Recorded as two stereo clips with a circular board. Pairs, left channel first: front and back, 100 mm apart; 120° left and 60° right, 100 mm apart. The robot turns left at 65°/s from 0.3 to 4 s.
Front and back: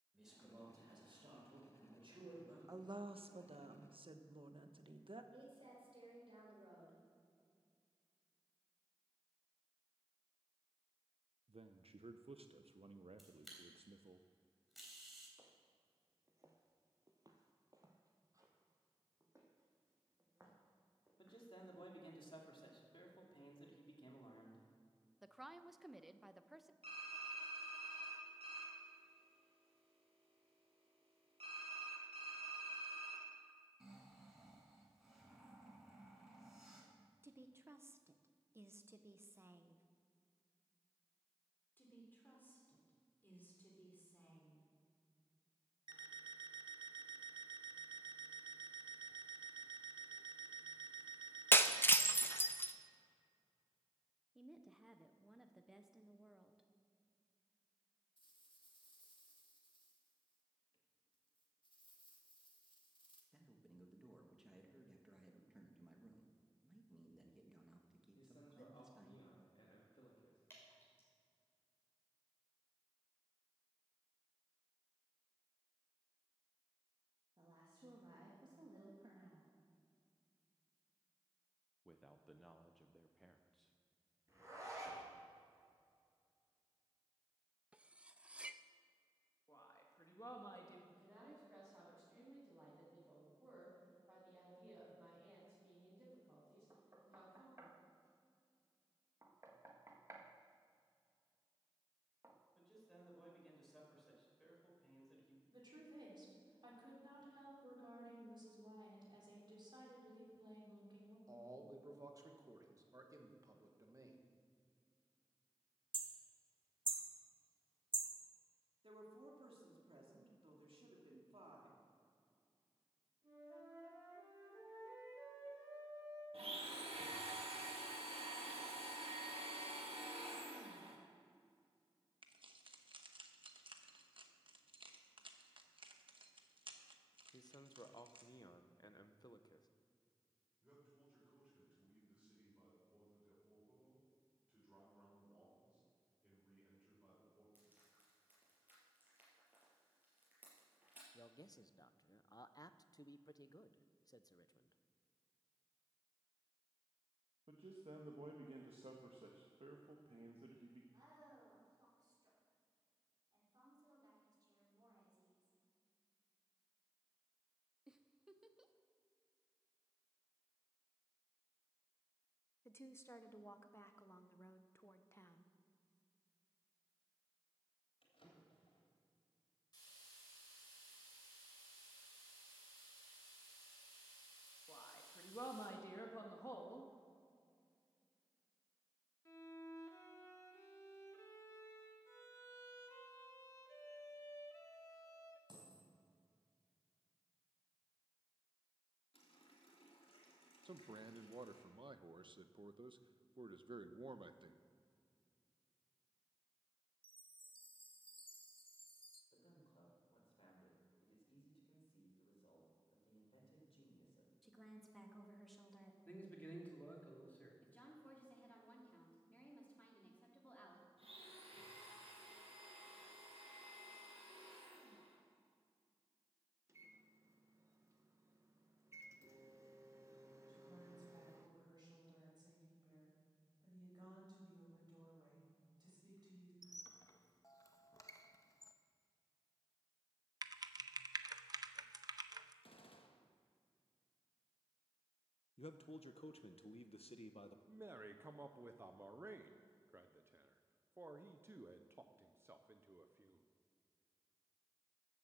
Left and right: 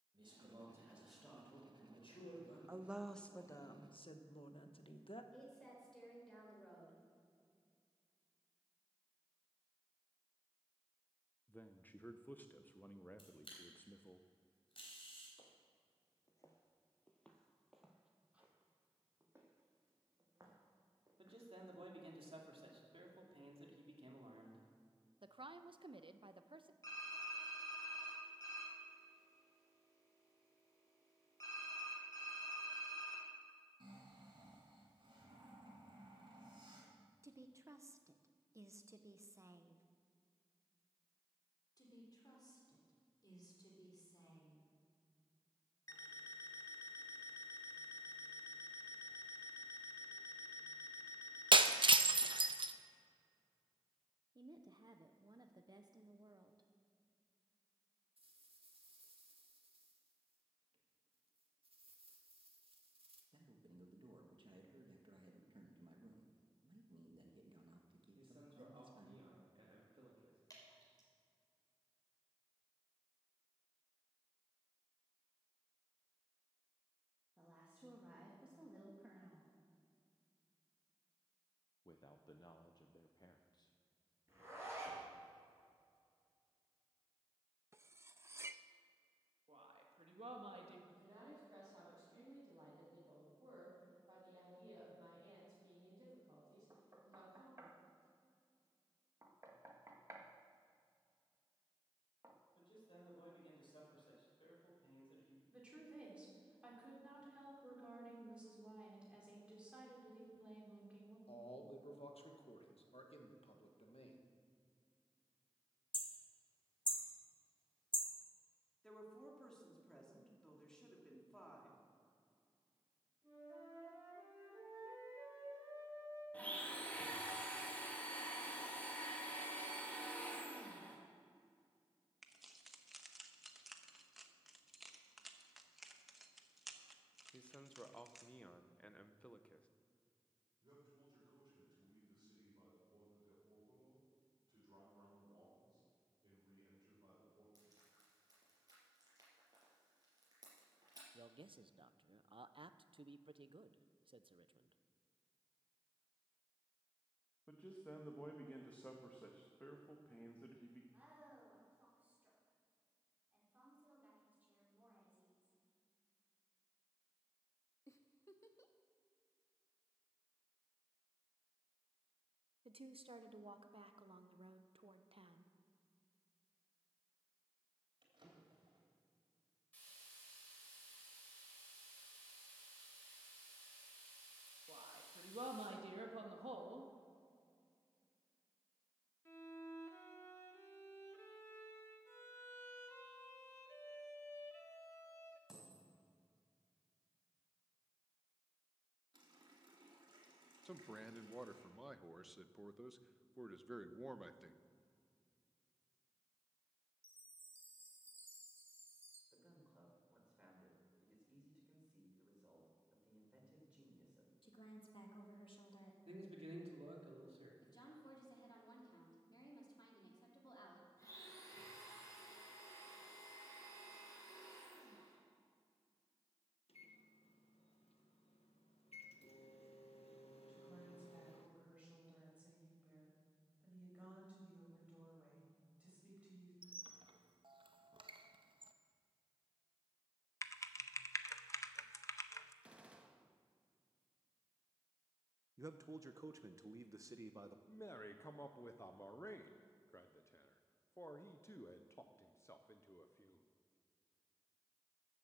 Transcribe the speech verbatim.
Miss Bravante has a startled and mature moment. Alas, madame, said Lord Antony, that... They sat staring down the road. Then she heard footsteps running rapidly toward Sniffle. But just then the boy began to suffer such fearful pains that he became alarmed. The crime was committed by the person... To be trusted is to be saved. To be trusted is to be saved. He meant to have it one of the best in the world. That opening of the door, which I had heard after I had returned to my room, might mean that he had gone out to keep his sons were off neon and a pillowcase. The last to arrive was the little colonel. Without the knowledge of their parents. Why, pretty well, my dear. Did I express how extremely delighted we both were by the idea of my aunt's being in difficulties without comfort? But just then the boy began to suffer such fearful pains that he... The truth is, I could not help regarding Missus Wyatt as a decidedly plain-looking woman. All LibriVox recordings are in the public domain. There were four persons present, though there should have been five. His sons were Alf Neon and Amphilochus. You have told your coachman to leave the city by the Porta del Popolo, to drive around the walls, and re-enter by the Porta. Your guesses, Doctor, are apt to be pretty good, said Sir Richmond. But just then the boy began to suffer such fearful pains that he be... Oh, Foxtrot. Alfonso got his chair more at his ease. The two started to walk back along the road toward town. Why, pretty well, my dear, upon the whole. Some brand and water for my horse, said Porthos, for it is very warm, I think. The Gun Club, once founded, it is easy to conceive the result of the inventive genius of... She glanced back over her shoulder. Things beginning to look a little certain. If John forges ahead on one count, Mary must find an acceptable ally. You have told your coachman to leave the city by the... Mary, come up with a murrain, cried the tanner, for he too had talked himself into a fume.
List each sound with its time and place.
0.1 s a man speaking: 95° right, 4.5 m; by 2.6 s 115° left, 4.5 m
2.7 s a woman speaking: 125° right, 1.0 m; by 5.2 s 150° left, 1.0 m
5.3 s a woman speaking: 155° right, 4.5 m
11.5 s a man speaking: 170° right, 0.5 m
13.2 s a camera shutter: 90° left, 3.5 m
15.4 s footsteps: 115° left, 1.9 m; by 21.8 s 115° right, 4.5 m
21.2 s a man speaking: 35° right, 2.5 m
25.2 s a woman speaking: 95° right, 0.7 m
26.8 s typing on a keyboard: straight behind, 3 m
33.8 s snoring: 95° right, 3.5 m
37.2 s a woman speaking: 120° right, 0.8 m
41.8 s a woman speaking: 70° left, 3.5 m
45.9 s an alarm clock: 165° left, 1.2 m
51.5 s breaking glass: 65° right, 0.6 m
54.4 s a woman speaking: 95° right, 0.7 m
58.2 s a rattle: 35° right, 1.8 m
63.3 s a man speaking: 95° right, 1.4 m
68.2 s a man speaking: 30° right, 1.9 m
70.5 s dripping: 70° left, 4 m
77.4 s a woman speaking: 140° right, 1.9 m
81.8 s a man speaking: 85° left, 0.6 m
84.3 s a zipper: 120° right, 4.5 m
87.7 s cutlery clinking: 110° right, 0.5 m
89.5 s a woman speaking: 60° right, 2 m
90.9 s a woman speaking: 115° right, 6 m
96.7 s knocking: 120° right, 1.4 m
102.5 s a man speaking: 85° left, 4.5 m
105.5 s a woman speaking: 140° right, 4 m
111.3 s a man speaking: 125° left, 1.5 m
115.9 s hammering: 155° left, 1.4 m
118.8 s a woman speaking: 155° right, 2 m
123.2 s a flute: 120° right, 5.5 m
126.3 s a blender: 165° right, 1.9 m
132.2 s keys jangling: 150° right, 1.0 m
137.3 s a man speaking: 45° left, 0.7 m
140.6 s a man speaking: 100° right, 6 m
147.6 s frying: 110° right, 4 m
151.1 s a man speaking: 45° right, 0.5 m
157.5 s a man speaking: 165° right, 1.1 m
160.9 s a woman speaking: 135° right, 4.5 m
167.9 s a giggle: 105° left, 0.7 m
172.7 s a woman speaking: 65° right, 0.8 m
178.0 s a drawer: 25° right, 3 m
179.7 s frying: 45° left, 4 m
184.7 s a woman speaking: 65° right, 1.3 m
189.2 s a violin: 55° left, 1.2 m
195.5 s a dropped coin: 145° right, 3 m
199.1 s a running tap: 20° right, 1.9 m
200.7 s a man speaking: 145° right, 0.6 m
207.0 s a chime: straight ahead, 1.2 m
209.3 s a man speaking: 20° left, 4 m
214.4 s a woman speaking: 90° left, 1.8 m
216.1 s a man speaking: 75° right, 2.5 m
217.6 s a woman speaking: 75° left, 2.5 m
221.0 s a blender: straight behind, 4 m
226.7 s a microwave: 120° left, 1.0 m
230.5 s a woman speaking: 135° right, 6 m
236.6 s a squeak: 50° right, 0.7 m
240.4 s typing on a keyboard: 165° left, 0.5 m
242.6 s a gunshot: 15° left, 0.9 m
245.6 s a man speaking: straight ahead, 0.5 m
247.7 s a man speaking: 145° left, 0.5 m